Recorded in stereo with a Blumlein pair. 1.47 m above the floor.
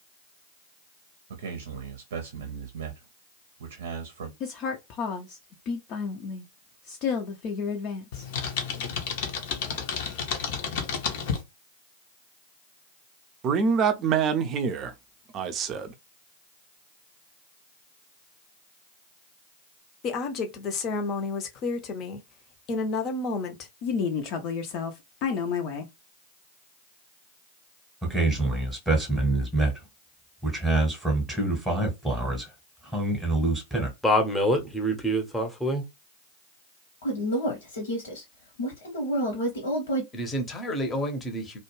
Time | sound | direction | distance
1.3 | a man speaking | 60° right | 0.7 m
4.4 | a woman speaking | 40° left | 0.5 m
8.1 | typing on a keyboard | 50° left | 0.7 m
13.4 | a man speaking | 30° right | 0.5 m
20.0 | a woman speaking | 35° left | 0.7 m
23.8 | a woman speaking | 45° left | 0.6 m
28.0 | a man speaking | straight ahead | 1.0 m
34.0 | a man speaking | 5° left | 0.8 m
37.0 | a woman speaking | 60° left | 1.0 m
40.1 | a man speaking | 20° left | 0.8 m